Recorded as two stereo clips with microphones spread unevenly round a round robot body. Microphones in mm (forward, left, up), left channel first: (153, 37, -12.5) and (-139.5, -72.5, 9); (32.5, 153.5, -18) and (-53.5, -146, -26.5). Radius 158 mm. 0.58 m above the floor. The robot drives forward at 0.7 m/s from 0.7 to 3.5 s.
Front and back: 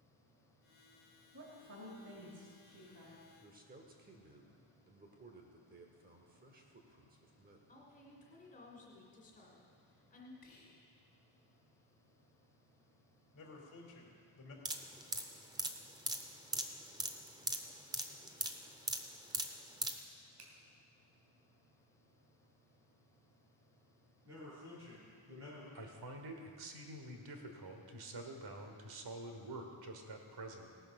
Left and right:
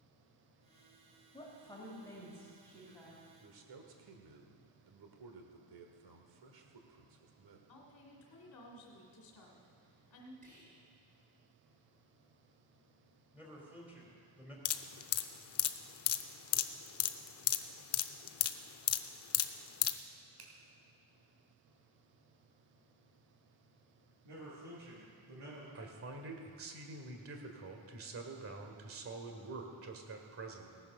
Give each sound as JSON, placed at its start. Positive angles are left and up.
{"t": 1.3, "sound": "a woman speaking", "azimuth_deg": 150, "distance_m": 2.5}
{"t": 3.4, "sound": "a man speaking", "azimuth_deg": -95, "distance_m": 1.4}
{"t": 7.7, "sound": "a woman speaking", "azimuth_deg": 90, "distance_m": 2.0}
{"t": 10.4, "sound": "whispering", "azimuth_deg": -40, "distance_m": 5.0}
{"t": 13.3, "sound": "a man speaking", "azimuth_deg": -20, "distance_m": 3.0}
{"t": 14.7, "sound": "dripping", "azimuth_deg": 120, "distance_m": 0.6}
{"t": 20.4, "sound": "a finger snap", "azimuth_deg": -125, "distance_m": 3.0}
{"t": 24.2, "sound": "a man speaking", "azimuth_deg": -110, "distance_m": 7.0}
{"t": 25.8, "sound": "a man speaking", "azimuth_deg": -150, "distance_m": 1.8}